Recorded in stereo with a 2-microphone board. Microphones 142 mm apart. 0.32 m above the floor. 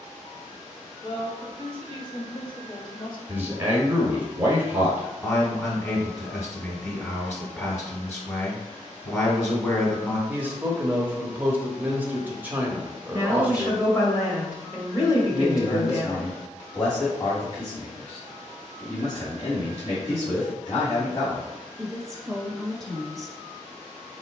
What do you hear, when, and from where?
1.0 s a woman speaking: 40° left (ahead or behind), 1.2 m
3.3 s a man speaking: 15° right (ahead or behind), 1.5 m
5.2 s a man speaking: 20° left (ahead or behind), 1.4 m
10.3 s a man speaking: 15° right (ahead or behind), 0.9 m
13.1 s a woman speaking: 25° left (ahead or behind), 1.1 m
15.3 s a man speaking: 30° left (ahead or behind), 2.0 m
21.8 s a woman speaking: 5° left (ahead or behind), 1.2 m